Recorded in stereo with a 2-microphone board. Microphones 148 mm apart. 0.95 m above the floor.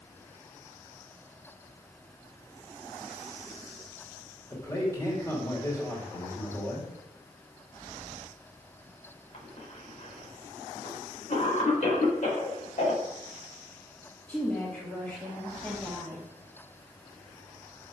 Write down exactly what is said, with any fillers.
The plague can't come where there's articles, my boy. Too mad to rush in and die.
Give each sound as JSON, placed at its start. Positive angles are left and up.
{"t": 4.5, "sound": "a man speaking", "side_deg": 25, "distance_m": 2.5}
{"t": 9.3, "sound": "a cough", "side_deg": 55, "distance_m": 3.5}
{"t": 14.3, "sound": "a woman speaking", "side_deg": 10, "distance_m": 1.9}